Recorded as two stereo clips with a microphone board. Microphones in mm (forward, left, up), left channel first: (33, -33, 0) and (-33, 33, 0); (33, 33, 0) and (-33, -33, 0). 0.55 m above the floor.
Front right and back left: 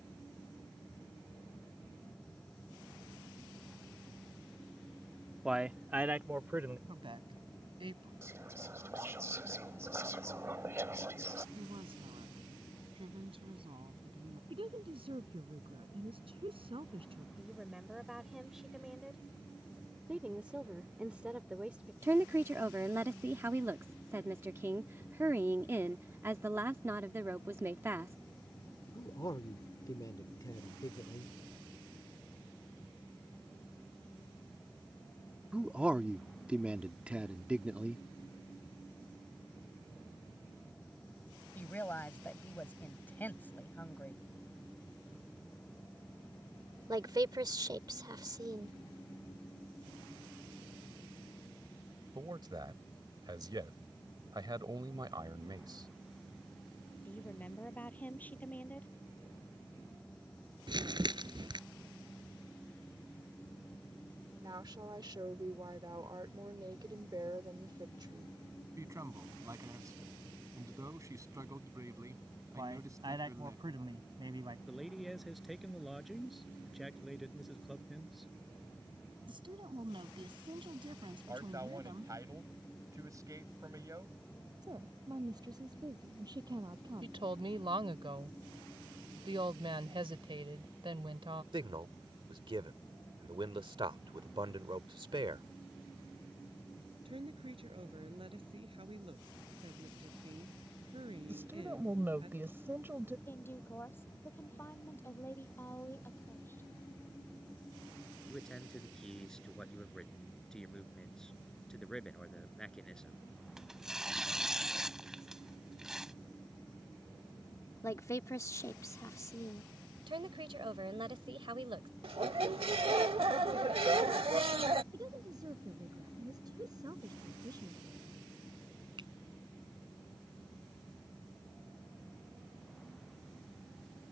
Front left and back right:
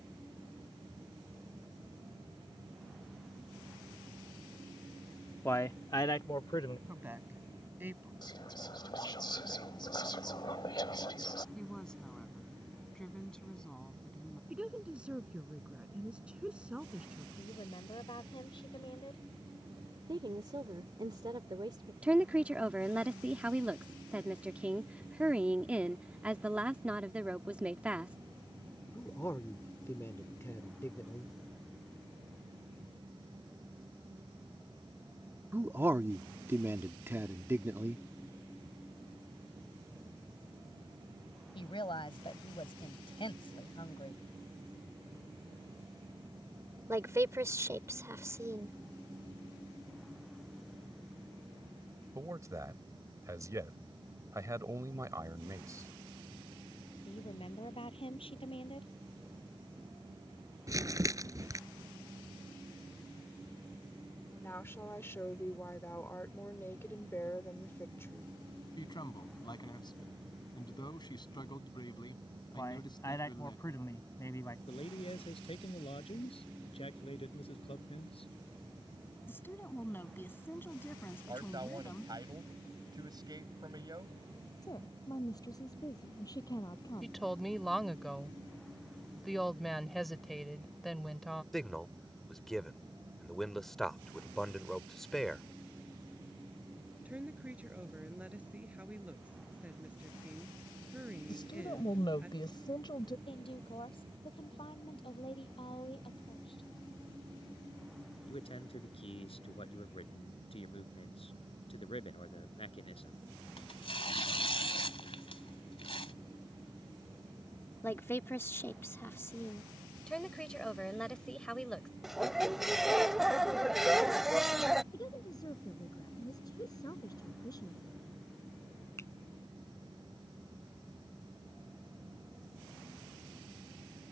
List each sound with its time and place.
5.5 s a man speaking: 60° left; by 6.8 s 70° left
6.9 s a woman speaking: 155° left
8.2 s whispering: 75° left
11.6 s a woman speaking: 125° left
14.5 s a woman speaking: 145° left
17.4 s a woman speaking: 50° left
20.1 s a woman speaking: 150° right
22.0 s a woman speaking: 165° left
28.9 s a man speaking: 10° right
35.5 s a man speaking: 160° right
41.5 s a woman speaking: 25° left
46.9 s a woman speaking: 170° left
52.1 s a man speaking: 170° left
57.0 s a woman speaking: 30° left
60.7 s crumpling: 170° left
64.4 s a woman speaking: 105° left
68.8 s a man speaking: 80° left
72.6 s a man speaking: 100° left
74.7 s a man speaking: 45° left
79.3 s a woman speaking: 110° left
81.3 s a man speaking: 175° right
84.6 s a woman speaking: 90° left
87.0 s a woman speaking: 135° left
91.5 s a man speaking: 130° left
97.0 s a woman speaking: 150° left
101.3 s a woman speaking: 70° left
103.3 s a woman speaking: 20° left
108.3 s a man speaking: 40° left
113.4 s tearing paper: 50° left
117.8 s a woman speaking: 10° right
120.1 s a woman speaking: 125° left
122.0 s a squeak: 140° left
124.9 s a woman speaking: 90° left
129.0 s a finger snap: 105° left